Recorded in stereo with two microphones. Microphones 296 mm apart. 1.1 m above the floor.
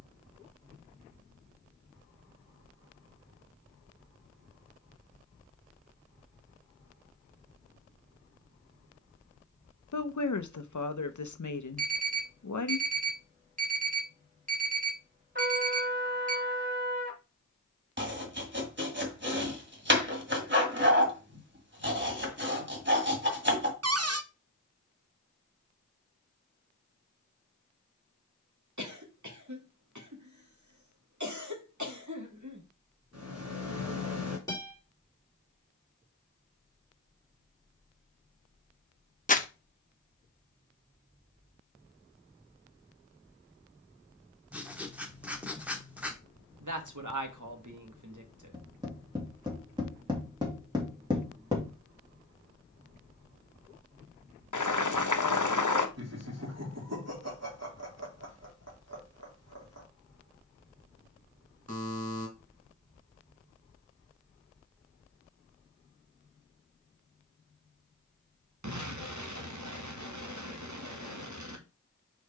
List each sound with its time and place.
9.9 s a woman speaking: 75° left (ahead or behind), 0.8 m
11.8 s an alarm: 25° right (ahead or behind), 1.9 m
15.3 s a trumpet: 35° right (ahead or behind), 1.6 m
18.0 s chopping: 40° right (ahead or behind), 1.6 m
23.8 s a cupboard door: 55° right (ahead or behind), 0.6 m
28.8 s a cough: 70° right (ahead or behind), 2.0 m
33.1 s a rattle: 60° right (ahead or behind), 2 m
34.5 s a guitar: 10° left (ahead or behind), 2.5 m
39.3 s crumpling: 25° left (ahead or behind), 0.8 m
44.5 s writing: 5° right (ahead or behind), 1.2 m
46.6 s a man speaking: 80° right, 1.4 m
48.5 s tapping: 15° right (ahead or behind), 2.5 m
54.5 s boiling: 80° left, 1.0 m
56.0 s laughter: 60° right (ahead or behind), 3 m
61.7 s a buzzer: 55° right (ahead or behind), 2.5 m
68.6 s an explosion: 70° right (ahead or behind), 1.3 m